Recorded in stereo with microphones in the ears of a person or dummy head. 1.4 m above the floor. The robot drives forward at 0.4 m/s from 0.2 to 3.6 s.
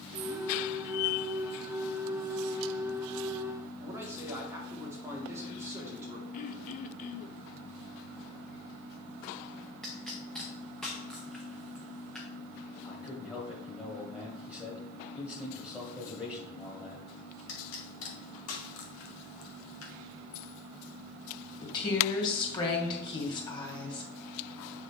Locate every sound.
3.8 s a man speaking: 15° right (ahead or behind), 1.6 m
6.3 s throat clearing: 45° left (ahead or behind), 0.5 m
9.8 s a pop: 5° left (ahead or behind), 0.7 m
12.8 s a man speaking: 10° left (ahead or behind), 1.5 m
17.5 s a pop: 80° left, 1.3 m
21.6 s a woman speaking: 25° left (ahead or behind), 2.5 m